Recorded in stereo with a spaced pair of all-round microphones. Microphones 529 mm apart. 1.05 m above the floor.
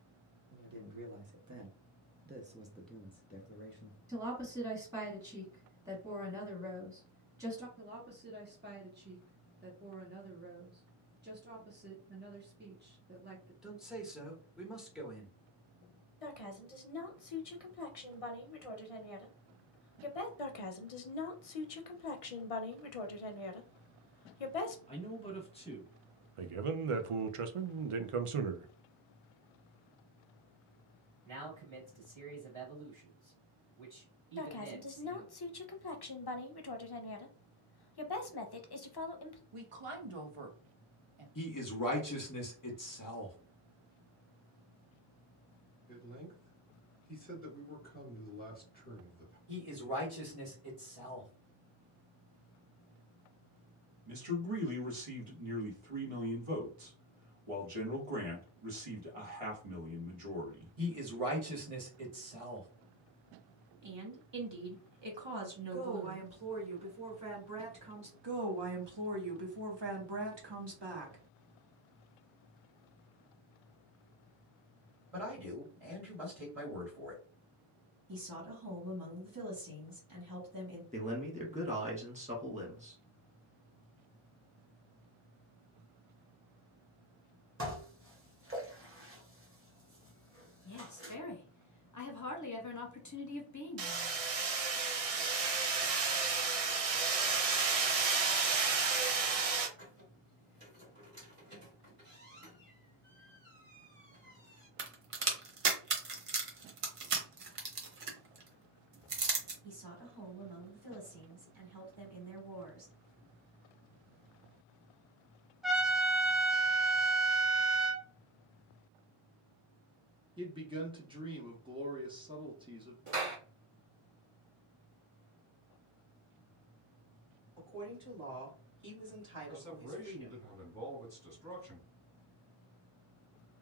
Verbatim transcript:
I didn't realize it then. This was Bedone's declaration. Till opposite I spied a cheek that bore another rose. Just op- till opposite I spied a cheek that bore another rose. Just opposite another speech that like the... Don't say so. We must go in. Sarcasm does not suit your complexion, Bunny, retorted Henrietta. Your best sarcasm does not suit your complexion, Bunny, retorted Henrietta. Your best... I know but of two. Thank heaven that fool Tressman didn't come sooner. Now commenced a series of evolutions, which even sarcasm does not suit your complexion, Bunny, retorted Henrietta. Your best method is to follow impl- We climbed over. He is righteousness itself. At length, he said that we were come to the last turn of the path. He is righteousness itself. Mister Greeley received nearly three million votes, while General Grant received a half million majority. He is righteousness itself. And, indeed, it caused no Go, gloom. I implore you, before Van Brandt comes... Go, I implore you, before Van Brandt comes back. But I do, and you must take my word for it. He sought a home among the Philistines and helped them in... They lend me their good eyes and supple limbs. Yes, very. I have hardly ever an opportunity of being there. He sought a home among the Philistines and helped them in their wars. He had begun to dream of glorious subtleties of... According to law, he was entitled to his freedom. Separation did not involve its destruction.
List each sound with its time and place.
0.5 s a man speaking: 35° right (ahead or behind), 1.3 m; by 4.0 s 30° left (ahead or behind), 0.8 m
4.1 s a woman speaking: 5° right (ahead or behind), 1.5 m
7.8 s a woman speaking: 20° right (ahead or behind), 0.7 m
13.6 s a man speaking: centre (ahead or behind), 1.0 m
16.2 s a woman speaking: 75° left (ahead or behind), 0.8 m
20.4 s a woman speaking: 80° left, 0.6 m
24.9 s a man speaking: 10° left (ahead or behind), 1.1 m
26.4 s a man speaking: 70° right (ahead or behind), 0.5 m
31.2 s a man speaking: 55° right (ahead or behind), 1.7 m
34.4 s a woman speaking: 45° left (ahead or behind), 0.6 m
39.5 s a woman speaking: 65° right (ahead or behind), 0.9 m
41.4 s a man speaking: 35° left (ahead or behind), 0.7 m
45.9 s a man speaking: 15° left (ahead or behind), 1.2 m
49.5 s a man speaking: 65° right (ahead or behind), 1.5 m
54.0 s a man speaking: 80° right, 1.3 m
60.8 s a man speaking: 80° right, 1.4 m
63.8 s a woman speaking: 50° right (ahead or behind), 0.9 m
65.7 s a woman speaking: 40° right (ahead or behind), 1.6 m
68.2 s a woman speaking: 50° right (ahead or behind), 0.9 m
75.1 s a man speaking: 70° right (ahead or behind), 1.5 m
78.1 s a woman speaking: 40° right (ahead or behind), 1.3 m
80.9 s a man speaking: 15° right (ahead or behind), 1.2 m
87.6 s dishes clattering: 25° right (ahead or behind), 1.0 m
90.7 s a woman speaking: 35° left (ahead or behind), 0.6 m
93.8 s hammering: 85° right, 0.7 m
99.8 s a squeak: 70° right (ahead or behind), 1.7 m
104.8 s a crack: 70° right (ahead or behind), 0.8 m
109.6 s a woman speaking: 45° right (ahead or behind), 1.7 m
115.6 s a trumpet: centre (ahead or behind), 0.7 m
120.4 s a man speaking: 10° right (ahead or behind), 0.8 m
123.1 s a clap: 65° right (ahead or behind), 1.5 m
127.6 s a woman speaking: 65° right (ahead or behind), 2 m
129.5 s a man speaking: 30° right (ahead or behind), 1.8 m